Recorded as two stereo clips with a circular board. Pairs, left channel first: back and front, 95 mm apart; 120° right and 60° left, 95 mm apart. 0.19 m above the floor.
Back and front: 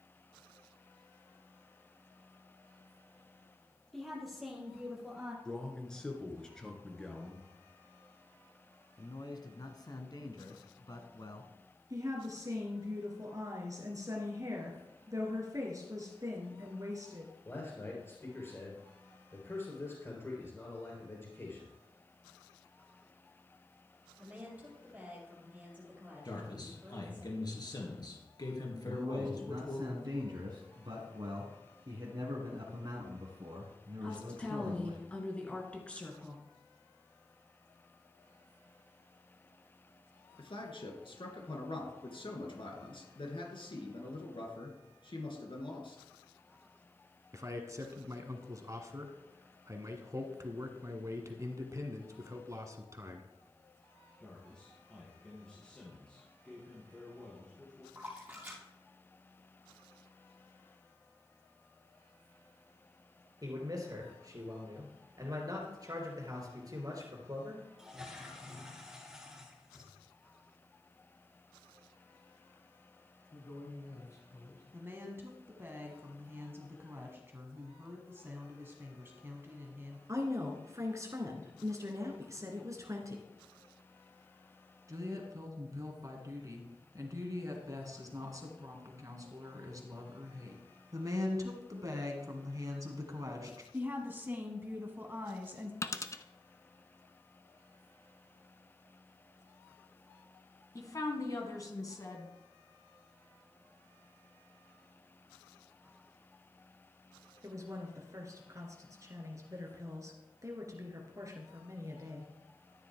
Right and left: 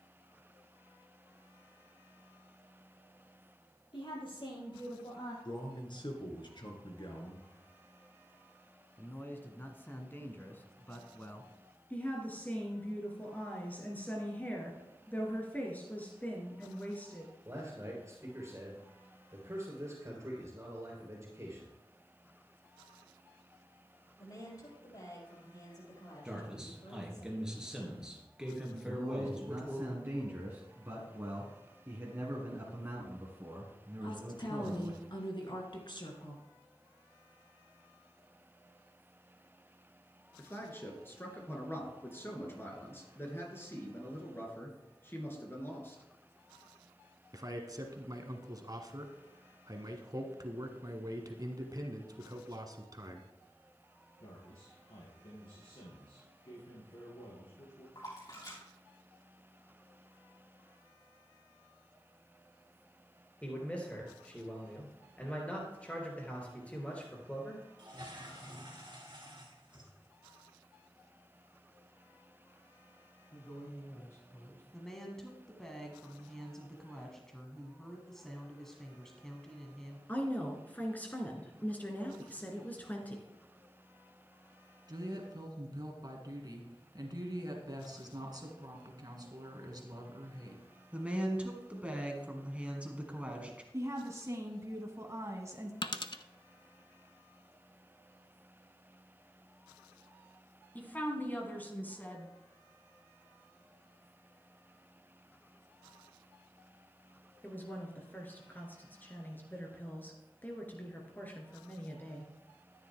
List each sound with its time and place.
3.9 s a woman speaking: 95° right, 4.5 m; by 5.3 s 80° right, 5 m
5.5 s a man speaking: 100° right, 2.5 m
9.0 s a man speaking: straight behind, 1.5 m
11.9 s a woman speaking: 50° right, 2.5 m
17.4 s a man speaking: 120° left, 3.5 m
24.2 s a woman speaking: 75° right, 5.5 m
26.2 s a man speaking: 140° left, 3.5 m
28.9 s a man speaking: 5° left, 2.0 m
34.0 s a woman speaking: 105° right, 2.5 m
40.4 s a man speaking: straight behind, 3 m
47.3 s a man speaking: 40° left, 1.4 m
54.2 s a man speaking: 100° right, 3.5 m
58.0 s a splash: 75° right, 5 m
63.4 s a man speaking: 45° right, 3.5 m
67.8 s a toilet flushing: 85° left, 2.5 m
73.3 s a man speaking: 155° right, 1.8 m
74.7 s a woman speaking: 40° right, 1.5 m
80.1 s a woman speaking: 50° right, 2 m
84.9 s a woman speaking: 35° left, 2.5 m
90.9 s a woman speaking: 10° right, 1.8 m
93.7 s a woman speaking: 45° left, 1.3 m
95.8 s a dropped coin: 130° right, 0.6 m
100.8 s a woman speaking: straight behind, 2.0 m
107.4 s a woman speaking: 50° right, 2.5 m